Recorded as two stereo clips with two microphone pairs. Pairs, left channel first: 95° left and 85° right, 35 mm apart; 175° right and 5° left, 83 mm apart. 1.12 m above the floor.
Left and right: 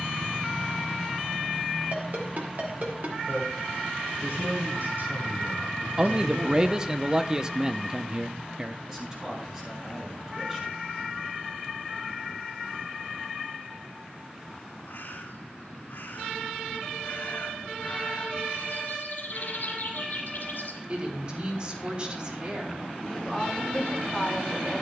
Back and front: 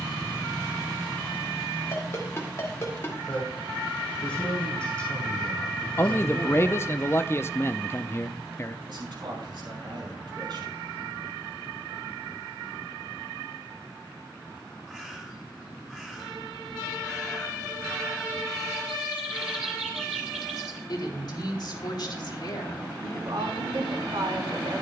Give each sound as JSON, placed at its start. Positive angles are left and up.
{"t": 1.9, "sound": "a ringtone", "azimuth_deg": -120, "distance_m": 2.0}
{"t": 3.3, "sound": "a man speaking", "azimuth_deg": -100, "distance_m": 3.5}
{"t": 6.0, "sound": "a man speaking", "azimuth_deg": -145, "distance_m": 0.5}
{"t": 8.9, "sound": "a man speaking", "azimuth_deg": -20, "distance_m": 5.5}
{"t": 14.9, "sound": "a bird", "azimuth_deg": 85, "distance_m": 3.0}
{"t": 20.9, "sound": "a woman speaking", "azimuth_deg": -145, "distance_m": 3.0}
{"t": 23.0, "sound": "a woman speaking", "azimuth_deg": 10, "distance_m": 3.0}